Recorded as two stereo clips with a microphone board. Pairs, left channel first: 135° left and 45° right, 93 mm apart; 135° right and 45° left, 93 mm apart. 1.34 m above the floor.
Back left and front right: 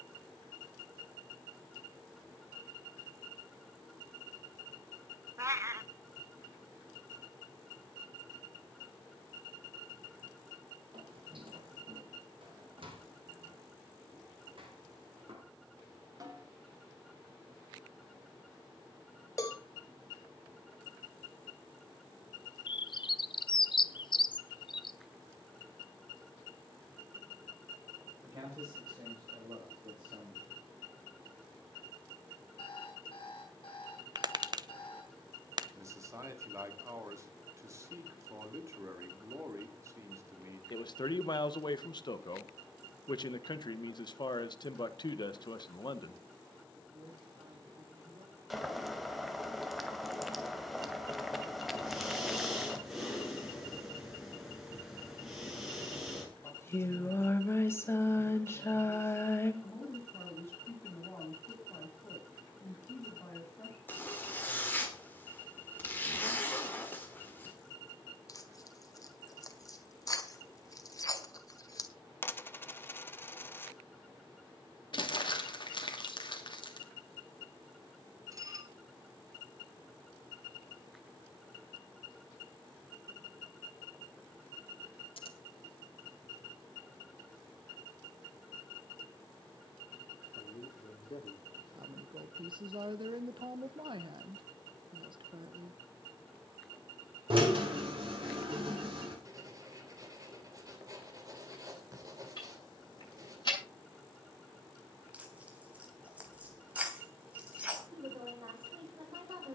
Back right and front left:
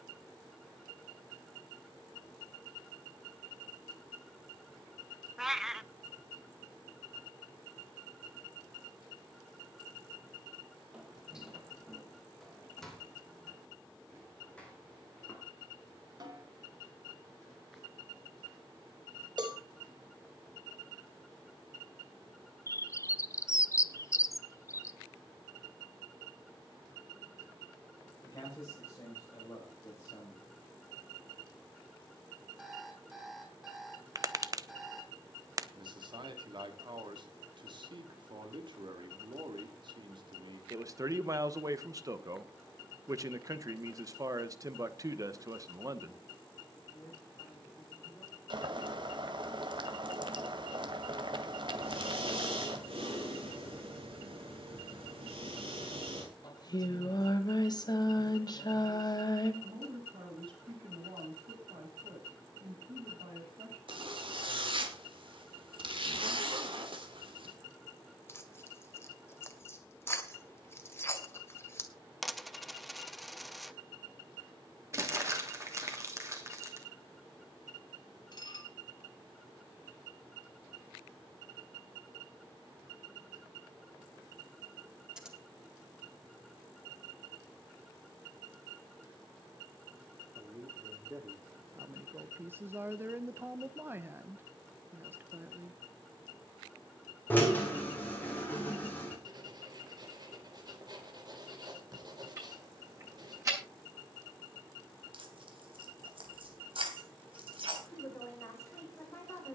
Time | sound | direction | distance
5.4 | a cat meowing | 35° right | 0.6 m
10.9 | footsteps | 35° right | 3 m
16.2 | a snare drum | 5° left | 5 m
19.4 | a cowbell | 80° left | 3 m
22.7 | a bird | 170° left | 0.7 m
28.2 | a man speaking | 80° right | 6.5 m
32.6 | an alarm clock | 130° left | 4 m
34.1 | tapping | 5° right | 0.9 m
35.8 | a man speaking | 10° left | 2.5 m
40.7 | a man speaking | 95° left | 1.1 m
46.6 | a man speaking | 70° right | 3 m
48.5 | boiling | 45° left | 1.8 m
51.8 | breathing | 40° left | 5.5 m
56.4 | singing | 165° right | 1.9 m
59.6 | a woman speaking | 70° left | 8.5 m
63.9 | a zipper | 65° left | 2.5 m
68.3 | tearing paper | 170° left | 1.5 m
72.2 | a dropped coin | 135° left | 0.8 m
74.9 | crumpling | 105° left | 2.5 m
78.3 | dishes clattering | 95° right | 2.5 m
85.2 | scissors | 130° left | 2.5 m
90.3 | a man speaking | 110° left | 3 m
91.8 | a woman speaking | 20° right | 0.7 m
97.3 | a drill | 65° right | 5.5 m
99.2 | writing | 5° left | 3.5 m
102.4 | ticking | 100° left | 8.5 m
105.1 | tearing paper | 30° left | 3 m
107.9 | a woman speaking | 75° right | 5 m